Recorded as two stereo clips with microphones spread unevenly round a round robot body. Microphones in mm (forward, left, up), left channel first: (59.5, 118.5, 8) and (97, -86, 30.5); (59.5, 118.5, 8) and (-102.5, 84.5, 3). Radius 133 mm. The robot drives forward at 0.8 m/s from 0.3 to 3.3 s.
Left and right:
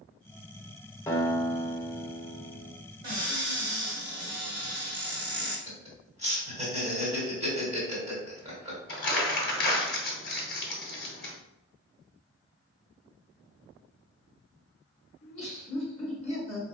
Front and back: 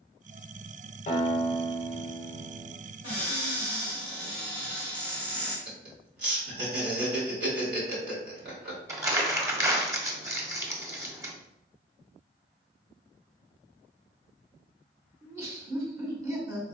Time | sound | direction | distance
1.1 | a guitar | 30° left | 1.6 m
3.0 | a cupboard door | 110° right | 1.9 m
5.7 | laughter | 155° right | 1.9 m
8.9 | crumpling | 125° left | 1.1 m
15.2 | laughter | 135° left | 1.6 m